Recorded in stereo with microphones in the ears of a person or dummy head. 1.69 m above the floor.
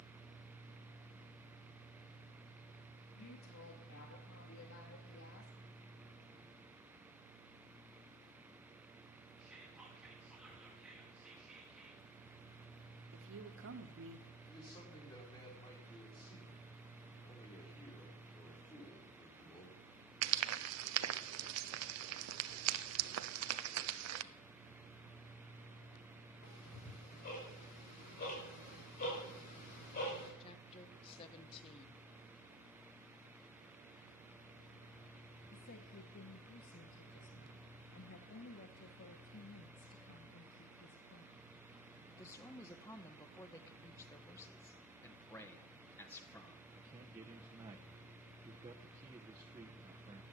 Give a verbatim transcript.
You told Abercrombie about what he asked? If you would come with me. It is something that a man might do at sea. Only a hero or a fool would do over. Chapter seventeen. The safe had been gruesome to Disney, and had only left her for a few minutes to come and keep his appointment. The storm was upon them before they could reach their horses. And Bray asked Frank, I can't get in tonight. We've got the key of the street, my friend.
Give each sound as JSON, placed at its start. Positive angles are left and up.
{"t": 3.1, "sound": "a woman speaking", "side_deg": 85, "distance_m": 3.0}
{"t": 9.4, "sound": "whispering", "side_deg": 0, "distance_m": 2.0}
{"t": 13.1, "sound": "a woman speaking", "side_deg": -80, "distance_m": 1.8}
{"t": 14.5, "sound": "a man speaking", "side_deg": 30, "distance_m": 5.5}
{"t": 20.2, "sound": "frying", "side_deg": -80, "distance_m": 0.8}
{"t": 26.4, "sound": "ticking", "side_deg": 50, "distance_m": 6.0}
{"t": 30.4, "sound": "a woman speaking", "side_deg": 25, "distance_m": 1.5}
{"t": 35.5, "sound": "a woman speaking", "side_deg": 55, "distance_m": 1.2}
{"t": 42.1, "sound": "a woman speaking", "side_deg": 10, "distance_m": 1.3}
{"t": 45.0, "sound": "a man speaking", "side_deg": 10, "distance_m": 1.8}
{"t": 46.7, "sound": "a man speaking", "side_deg": -25, "distance_m": 1.2}